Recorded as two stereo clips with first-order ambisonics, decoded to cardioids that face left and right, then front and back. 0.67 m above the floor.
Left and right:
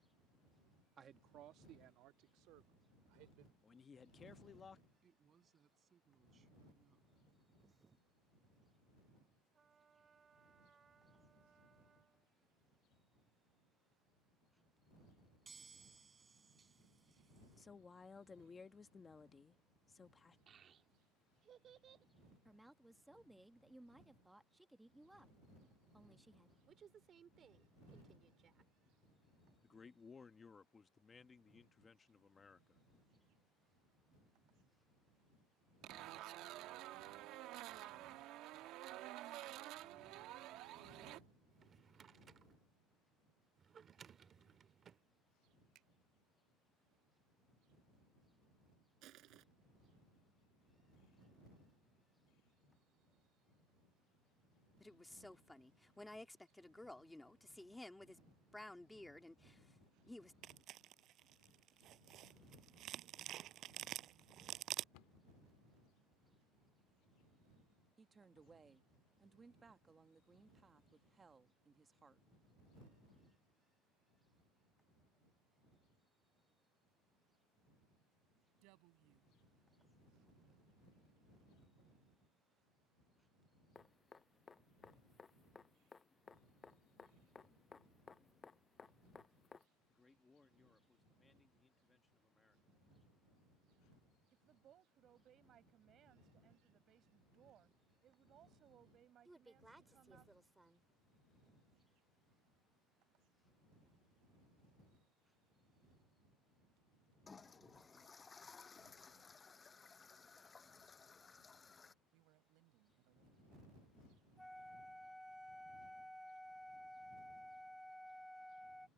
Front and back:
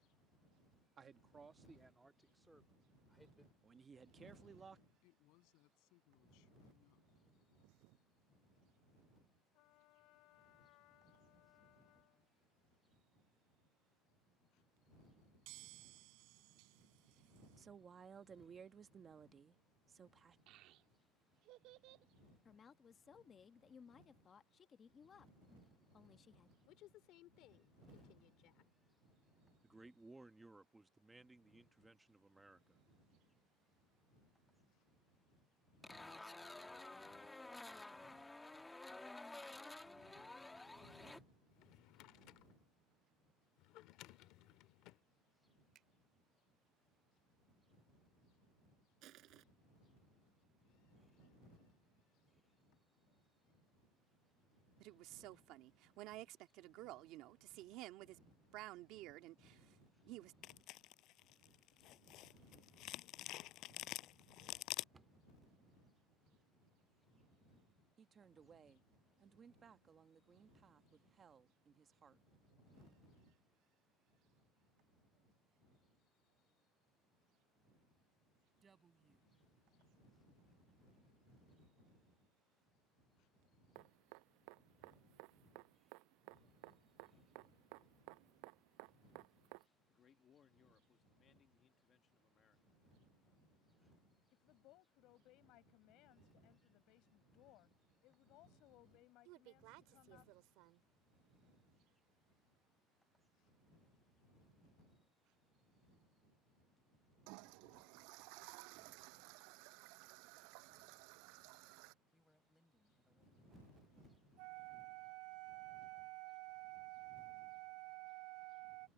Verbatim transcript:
I had crossed the Antarctic Circle. I had been... When he had carefully locked... It was that signal, sure enough. So wild and weird was the melody, so passionate. Her mouth was so big that you might have thought she could eat you up. Only she had... Which is the same thing, continued Jack. The Great War in Europe was demanding the intervention of America. But it was so funny when I expected a girl, you know, to see him with his brown beard, and he was... He turned away and went back along the green path with hell in his heart. W. War in Europe was demanding the intervention of America. If the boat would obey my commands to enter the basement door, it would also obey my commands. He would be glad to, to see his little son. We were at Linden for the winter.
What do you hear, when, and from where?
1.0 s a man speaking: 140° right; by 3.5 s 90° right
3.6 s a man speaking: 130° left
5.0 s a woman speaking: 25° right
7.6 s a thud: 165° right
9.5 s a trumpet: 20° right
15.5 s a chime: 165° right
17.6 s a woman speaking: 145° left
20.5 s a child speaking: 150° right
22.4 s a woman speaking: 5° right
26.6 s a woman speaking: 30° right
29.6 s a man speaking: 110° left
35.8 s a zipper: 80° right
41.5 s a drawer: 25° right
45.8 s a finger snap: 130° right
49.0 s crushing: 135° right
54.8 s a woman speaking: 175° left
60.4 s tearing paper: 40° right
64.9 s a cupboard door: 100° left
68.0 s a woman speaking: 145° right
78.6 s a woman speaking: 110° right
83.8 s dripping: 165° left
89.9 s a man speaking: 25° left
94.3 s a woman speaking: 35° right
99.2 s a woman speaking: 175° right
107.3 s a toilet flushing: 165° left
112.1 s a man speaking: 85° right
114.4 s a flute: 175° left